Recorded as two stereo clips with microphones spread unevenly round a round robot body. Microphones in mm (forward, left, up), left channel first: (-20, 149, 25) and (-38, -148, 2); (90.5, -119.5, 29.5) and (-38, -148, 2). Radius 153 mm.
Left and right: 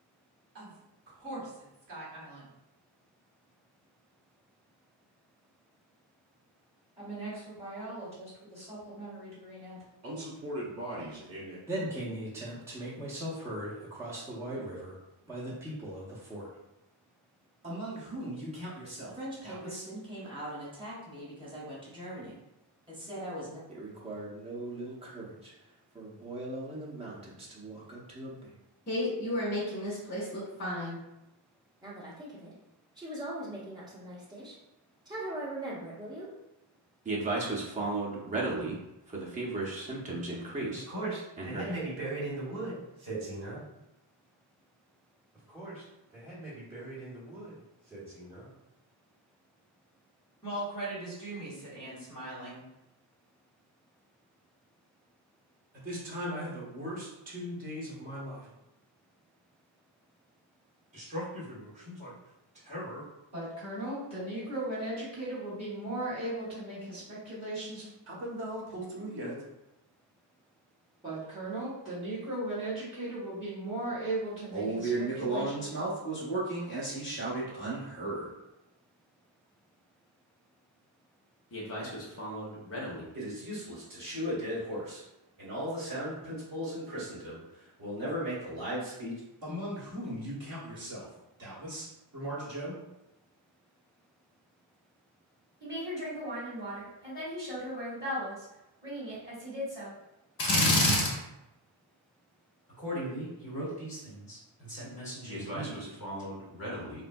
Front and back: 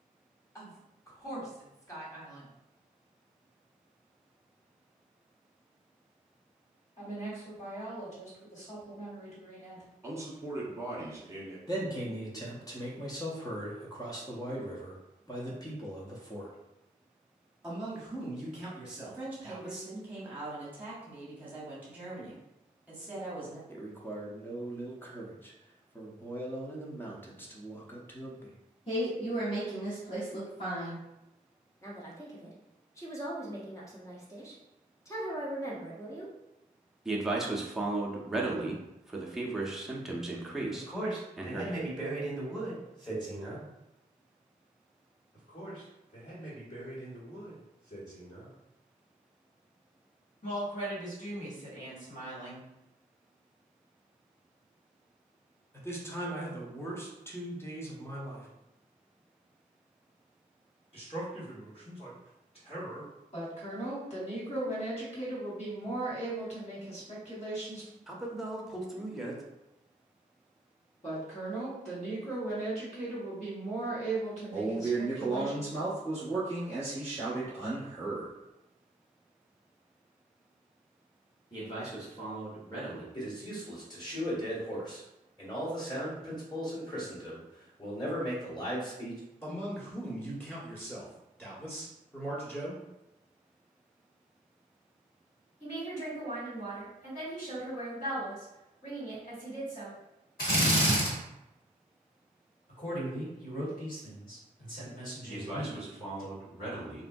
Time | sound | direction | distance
0.6 | a woman speaking | 60° right | 1.7 m
7.0 | a woman speaking | 15° right | 1.9 m
10.0 | a man speaking | 100° right | 1.1 m
11.7 | a man speaking | 40° right | 0.6 m
17.6 | a man speaking | 120° right | 1.3 m
19.1 | a woman speaking | 135° right | 1.2 m
23.7 | a man speaking | 70° right | 0.7 m
28.9 | a woman speaking | 50° left | 0.8 m
31.8 | a woman speaking | 50° right | 0.8 m
37.0 | a man speaking | 110° right | 0.6 m
40.7 | a man speaking | 45° right | 1.9 m
45.3 | a man speaking | 15° right | 1.6 m
50.4 | a woman speaking | 10° left | 1.6 m
55.7 | a man speaking | 65° right | 0.9 m
60.9 | a man speaking | 35° right | 1.5 m
63.3 | a woman speaking | 25° right | 1.8 m
68.1 | a man speaking | 95° right | 0.8 m
71.0 | a woman speaking | 10° right | 1.6 m
74.5 | a man speaking | 90° left | 1.4 m
81.5 | a man speaking | 80° left | 0.7 m
83.1 | a man speaking | 50° right | 1.6 m
89.4 | a man speaking | 70° right | 1.8 m
95.6 | a woman speaking | 15° right | 2.0 m
100.4 | a drill | 30° left | 1.0 m
102.7 | a man speaking | 20° left | 1.3 m
105.3 | a man speaking | 70° left | 1.5 m